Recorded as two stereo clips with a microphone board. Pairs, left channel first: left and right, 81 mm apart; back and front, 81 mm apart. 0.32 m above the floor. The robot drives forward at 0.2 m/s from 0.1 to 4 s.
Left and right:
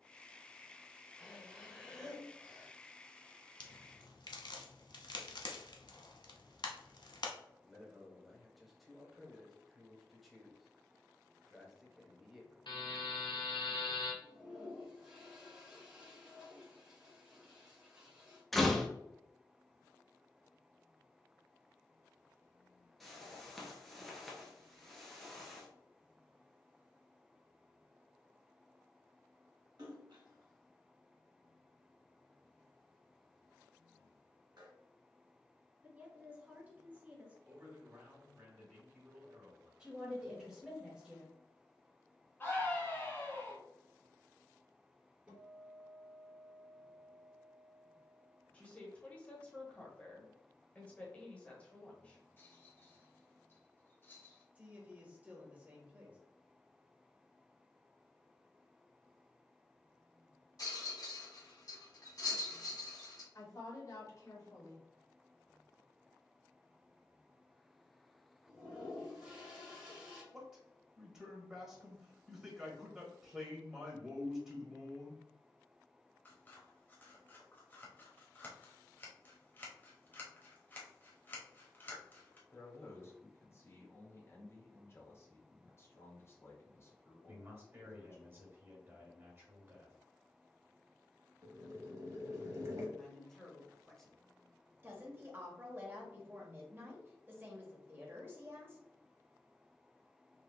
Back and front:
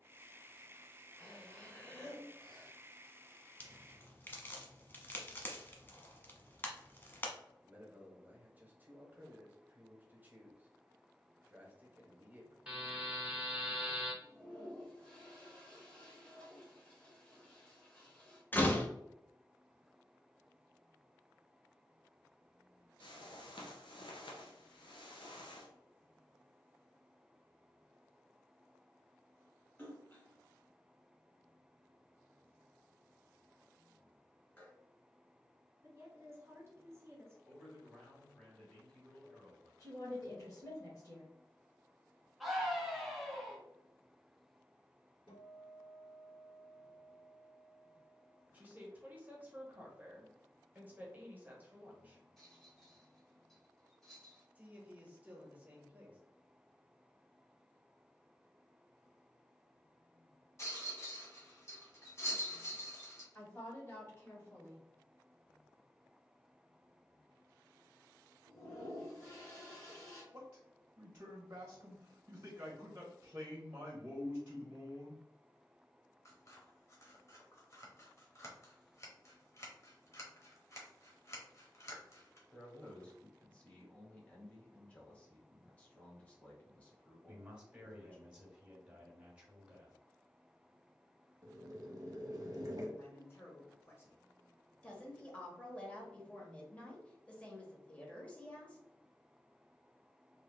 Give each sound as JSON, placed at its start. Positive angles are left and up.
{"t": 1.2, "sound": "breathing", "azimuth_deg": 160, "distance_m": 1.2}
{"t": 3.6, "sound": "a crack", "azimuth_deg": 110, "distance_m": 0.6}
{"t": 7.6, "sound": "a man speaking", "azimuth_deg": -5, "distance_m": 0.9}
{"t": 12.7, "sound": "a buzzer", "azimuth_deg": 80, "distance_m": 1.0}
{"t": 14.2, "sound": "a toilet flushing", "azimuth_deg": -140, "distance_m": 1.2}
{"t": 18.5, "sound": "a door slam", "azimuth_deg": 175, "distance_m": 0.5}
{"t": 23.0, "sound": "a whoosh", "azimuth_deg": 180, "distance_m": 0.9}
{"t": 29.8, "sound": "a splash", "azimuth_deg": -120, "distance_m": 1.4}
{"t": 35.8, "sound": "a woman speaking", "azimuth_deg": -35, "distance_m": 1.2}
{"t": 37.5, "sound": "a man speaking", "azimuth_deg": -110, "distance_m": 1.5}
{"t": 39.8, "sound": "a woman speaking", "azimuth_deg": -165, "distance_m": 1.1}
{"t": 42.4, "sound": "a scream", "azimuth_deg": 85, "distance_m": 1.0}
{"t": 45.3, "sound": "a guitar", "azimuth_deg": -165, "distance_m": 1.7}
{"t": 48.5, "sound": "a woman speaking", "azimuth_deg": 35, "distance_m": 1.1}
{"t": 52.4, "sound": "a rattle", "azimuth_deg": 95, "distance_m": 1.4}
{"t": 54.5, "sound": "a man speaking", "azimuth_deg": -45, "distance_m": 1.0}
{"t": 60.6, "sound": "a rattle", "azimuth_deg": 125, "distance_m": 1.3}
{"t": 63.4, "sound": "a woman speaking", "azimuth_deg": 125, "distance_m": 1.5}
{"t": 68.5, "sound": "a toilet flushing", "azimuth_deg": -160, "distance_m": 1.6}
{"t": 70.3, "sound": "a man speaking", "azimuth_deg": -20, "distance_m": 1.0}
{"t": 76.2, "sound": "scissors", "azimuth_deg": 145, "distance_m": 0.9}
{"t": 82.5, "sound": "a man speaking", "azimuth_deg": 115, "distance_m": 1.2}
{"t": 87.3, "sound": "a man speaking", "azimuth_deg": -65, "distance_m": 1.5}
{"t": 91.4, "sound": "boiling", "azimuth_deg": -45, "distance_m": 0.9}
{"t": 93.0, "sound": "a man speaking", "azimuth_deg": 165, "distance_m": 0.9}
{"t": 94.8, "sound": "a woman speaking", "azimuth_deg": -120, "distance_m": 0.9}